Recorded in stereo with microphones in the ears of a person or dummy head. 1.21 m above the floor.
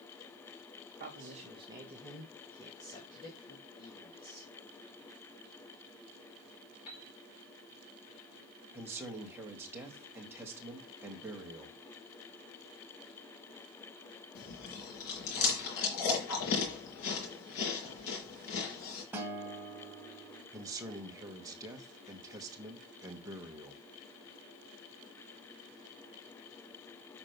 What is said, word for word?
Proposition was made to him, he accepted it with eagerness. Concerning Herod's death and testament and burial. Concerning Herod's death and testament and burial.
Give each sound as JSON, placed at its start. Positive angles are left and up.
{"t": 1.0, "sound": "a man speaking", "side_deg": -45, "distance_m": 1.4}
{"t": 6.9, "sound": "a piano", "side_deg": 85, "distance_m": 5.5}
{"t": 8.7, "sound": "a man speaking", "side_deg": -15, "distance_m": 1.7}
{"t": 14.3, "sound": "chewing", "side_deg": 80, "distance_m": 5.0}
{"t": 19.1, "sound": "a guitar", "side_deg": -10, "distance_m": 2.5}
{"t": 20.5, "sound": "a man speaking", "side_deg": -20, "distance_m": 1.5}